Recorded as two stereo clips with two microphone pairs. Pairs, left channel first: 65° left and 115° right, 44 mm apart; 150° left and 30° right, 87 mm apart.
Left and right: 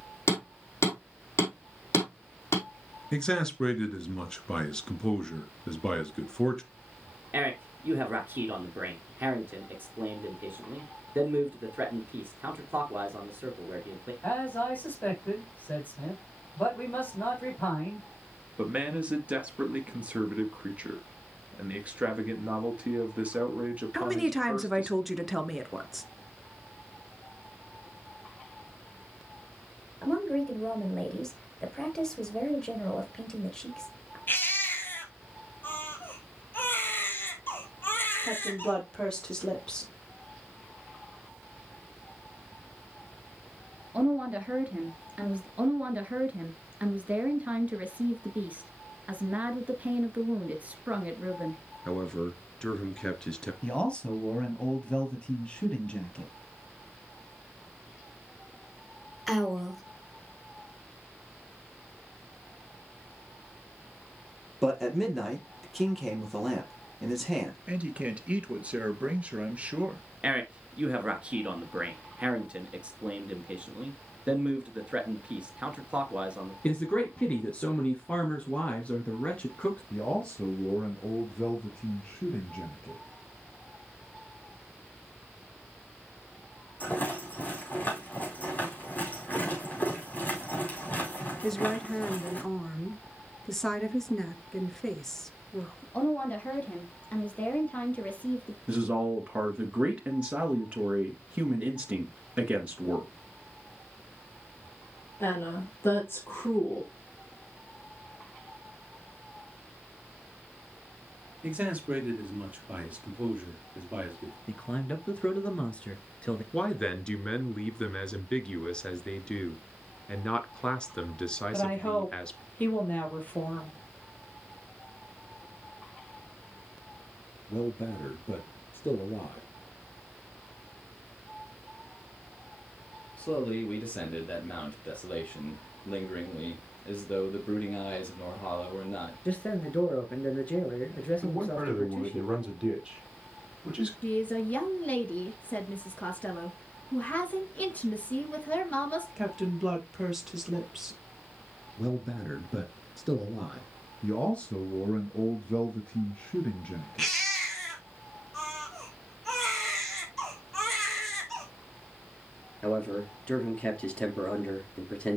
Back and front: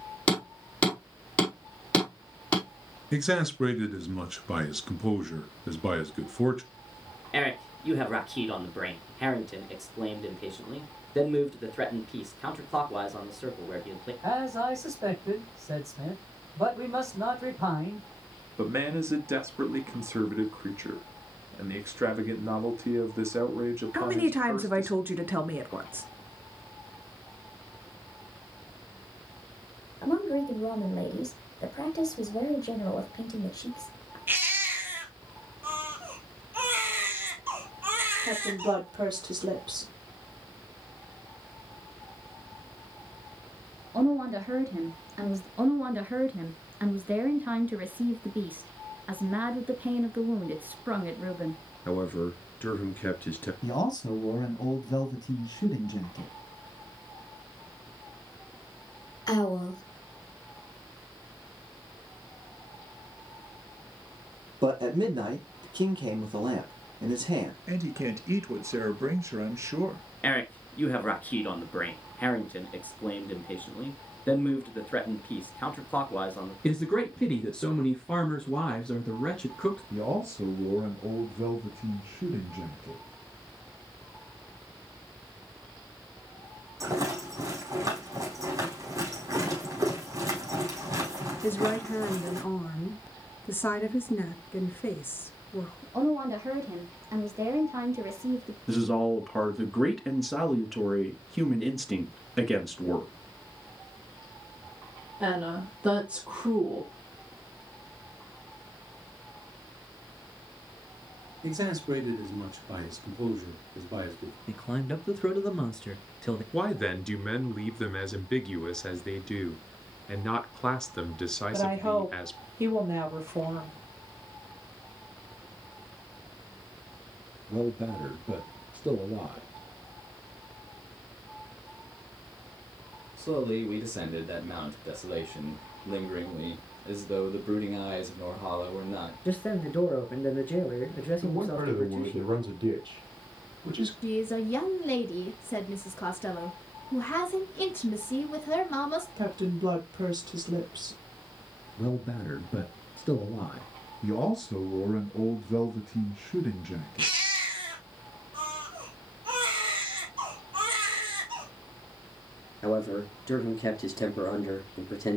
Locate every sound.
0.3 s hammering: 75° left, 4 m
3.1 s a man speaking: 45° left, 1.3 m
7.3 s a man speaking: 120° right, 1.8 m
14.2 s a man speaking: 20° left, 5.5 m
18.6 s a man speaking: 65° right, 1.8 m
23.9 s a woman speaking: 20° right, 1.1 m
30.0 s a woman speaking: 135° left, 2.5 m
34.3 s a baby crying: 30° left, 1.6 m
38.2 s a woman speaking: 5° right, 4 m
43.9 s a woman speaking: 65° right, 2 m
45.6 s a woman speaking: 85° right, 1.5 m
51.9 s a man speaking: 110° left, 1.4 m
53.6 s a man speaking: 125° left, 2.5 m
59.3 s a woman speaking: 150° left, 2 m
64.6 s a man speaking: 20° right, 3 m
67.7 s a man speaking: 65° right, 1.4 m
70.2 s a man speaking: 160° right, 1.7 m
76.6 s a man speaking: 80° left, 1.7 m
79.9 s a man speaking: 15° left, 2.5 m
86.8 s a rattle: 15° left, 5.5 m
91.4 s a woman speaking: 125° left, 1.1 m
95.9 s a woman speaking: 20° left, 2.5 m
98.7 s a woman speaking: 125° right, 1.7 m
105.2 s a woman speaking: 40° left, 3.5 m
111.4 s a man speaking: 60° right, 2 m
114.5 s a man speaking: 75° left, 1.2 m
116.5 s a man speaking: 75° left, 1.2 m
121.5 s a woman speaking: 25° left, 3 m
127.5 s a man speaking: 40° left, 2.5 m
133.2 s a man speaking: 20° left, 2.5 m
139.2 s a man speaking: 95° left, 2 m
141.2 s a man speaking: 40° right, 4 m
144.0 s a woman speaking: 95° left, 2 m
149.2 s a woman speaking: 30° right, 2.5 m
151.8 s a man speaking: 145° left, 1.1 m
154.0 s a man speaking: 60° left, 1.4 m
157.0 s a baby crying: 15° right, 2.5 m
162.6 s a man speaking: 115° left, 2 m